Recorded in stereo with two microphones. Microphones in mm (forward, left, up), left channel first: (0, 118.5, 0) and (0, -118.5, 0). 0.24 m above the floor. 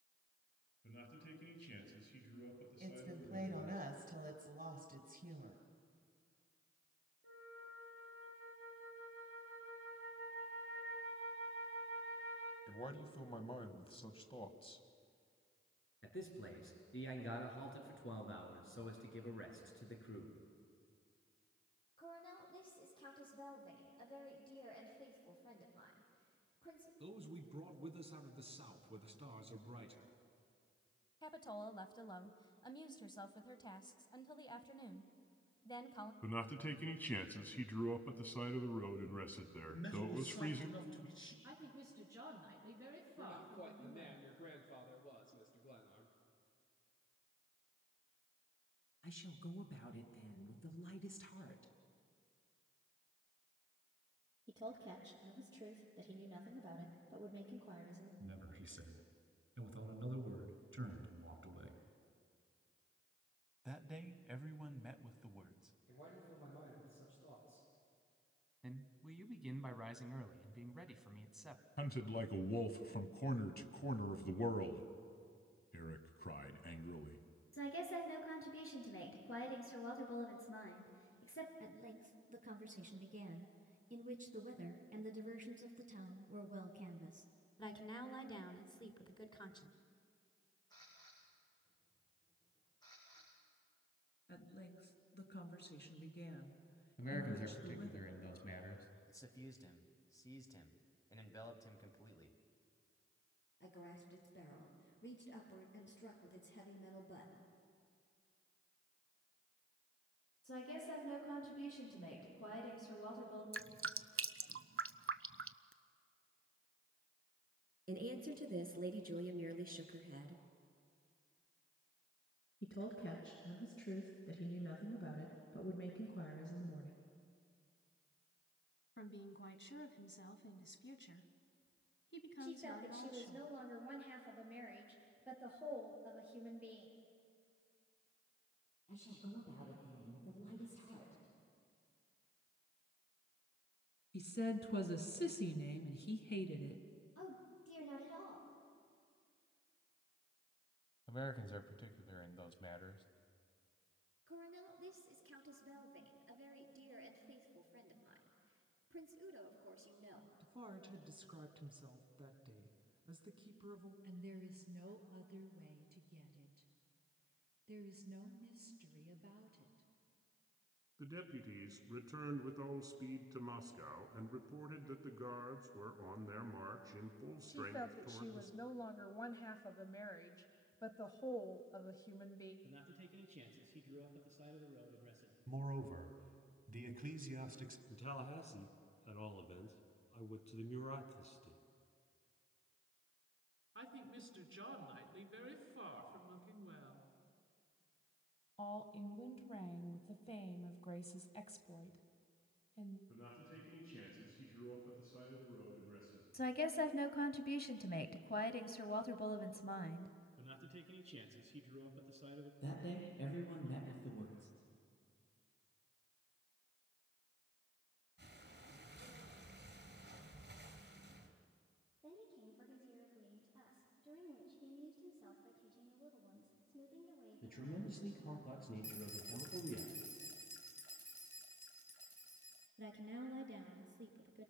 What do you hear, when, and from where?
0.8 s a man speaking: 50° left (ahead or behind), 5.5 m
2.8 s a woman speaking: 35° right (ahead or behind), 2 m
7.2 s a flute: 65° left (ahead or behind), 6.5 m
12.7 s a man speaking: 25° left (ahead or behind), 1.5 m
16.0 s a man speaking: 60° left (ahead or behind), 3.5 m
22.0 s a woman speaking: 20° left (ahead or behind), 8.5 m
27.0 s a man speaking: 25° right (ahead or behind), 3 m
31.2 s a woman speaking: 20° left (ahead or behind), 1.3 m
36.2 s a man speaking: 10° left (ahead or behind), 1.7 m
39.7 s a man speaking: 55° left (ahead or behind), 4 m
41.4 s a woman speaking: 10° right (ahead or behind), 4 m
43.2 s a man speaking: 35° left (ahead or behind), 4 m
49.0 s a woman speaking: 60° left (ahead or behind), 2.5 m
54.5 s a woman speaking: 15° right (ahead or behind), 5.5 m
58.2 s a man speaking: 60° right (ahead or behind), 3 m
63.6 s a man speaking: 5° right (ahead or behind), 1.4 m
65.9 s a man speaking: 60° left (ahead or behind), 8.5 m
68.6 s a man speaking: centre (ahead or behind), 1.8 m
71.8 s a man speaking: 45° left (ahead or behind), 1.4 m
77.5 s a woman speaking: 65° left (ahead or behind), 4.5 m
81.6 s a woman speaking: 35° right (ahead or behind), 2 m
87.6 s a woman speaking: 20° left (ahead or behind), 2 m
90.7 s a camera shutter: 15° left (ahead or behind), 7 m
94.3 s a woman speaking: 45° left (ahead or behind), 2.5 m
97.0 s a man speaking: 40° left (ahead or behind), 3.5 m
99.1 s a man speaking: 15° left (ahead or behind), 1.7 m
103.6 s a woman speaking: 50° left (ahead or behind), 5.5 m
110.4 s a woman speaking: 70° left (ahead or behind), 8 m
113.5 s dripping: 65° right (ahead or behind), 0.7 m
117.9 s a woman speaking: 40° right (ahead or behind), 2.5 m
122.6 s a woman speaking: 55° left (ahead or behind), 3 m
129.0 s a woman speaking: 50° left (ahead or behind), 1.5 m
132.4 s a woman speaking: 5° right (ahead or behind), 5 m
138.9 s a woman speaking: 30° left (ahead or behind), 6.5 m
144.1 s a woman speaking: 45° left (ahead or behind), 2.0 m
147.2 s a woman speaking: 70° left (ahead or behind), 6.5 m
151.1 s a man speaking: 20° left (ahead or behind), 1.2 m
154.3 s a woman speaking: 60° right (ahead or behind), 4 m
160.4 s a woman speaking: 20° right (ahead or behind), 2.5 m
164.0 s a woman speaking: 45° right (ahead or behind), 4 m
171.0 s a man speaking: 15° right (ahead or behind), 2.5 m
177.5 s a woman speaking: 15° left (ahead or behind), 1.0 m
182.6 s a man speaking: 30° right (ahead or behind), 4.5 m
185.5 s a man speaking: 35° right (ahead or behind), 1.9 m
187.9 s a man speaking: 30° left (ahead or behind), 2 m
193.8 s a woman speaking: 55° right (ahead or behind), 3 m
198.6 s a woman speaking: 25° left (ahead or behind), 1.6 m
203.1 s a man speaking: 60° left (ahead or behind), 9.5 m
206.3 s a woman speaking: 40° left (ahead or behind), 1.2 m
210.4 s a man speaking: 25° right (ahead or behind), 3 m
212.6 s a man speaking: 50° left (ahead or behind), 9.5 m
218.2 s breathing: 50° right (ahead or behind), 2.5 m
222.0 s a woman speaking: centre (ahead or behind), 7 m
227.4 s a man speaking: 40° left (ahead or behind), 5.5 m
228.8 s keys jangling: 75° right (ahead or behind), 2.5 m
232.8 s a woman speaking: 50° right (ahead or behind), 4.5 m